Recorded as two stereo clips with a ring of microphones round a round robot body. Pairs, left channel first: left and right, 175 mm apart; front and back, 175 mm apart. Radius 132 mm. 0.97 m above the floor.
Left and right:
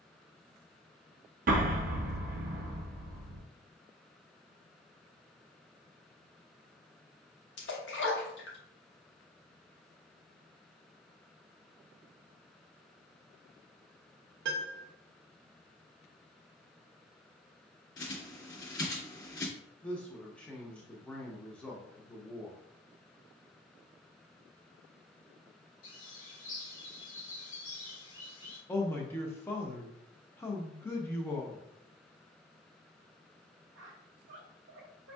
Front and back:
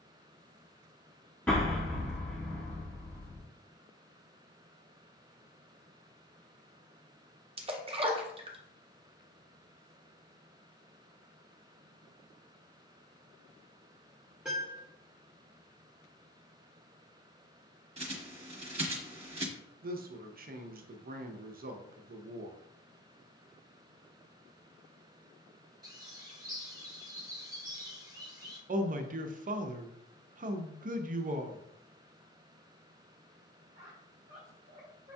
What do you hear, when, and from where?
1.5 s an explosion: 80° right, 0.5 m
7.6 s a splash: 125° left, 0.6 m
14.4 s a piano: 95° right, 0.5 m
18.0 s a bird: 125° left, 1.1 m
19.8 s a man speaking: 170° left, 0.5 m
25.8 s a bird: 110° left, 1.1 m
28.7 s a man speaking: 165° left, 0.5 m
33.8 s a squeak: 115° right, 0.5 m